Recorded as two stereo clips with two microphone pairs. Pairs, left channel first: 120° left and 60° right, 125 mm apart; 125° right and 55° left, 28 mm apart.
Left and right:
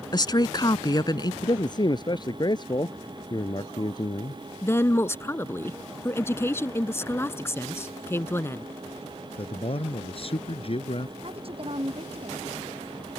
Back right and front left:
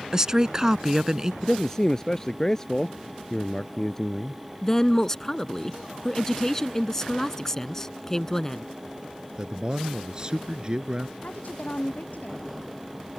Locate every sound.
0.1 s a woman speaking: 110° left
1.4 s a man speaking: 170° left
4.6 s a woman speaking: straight behind
9.4 s a man speaking: 110° left
11.2 s a woman speaking: 95° right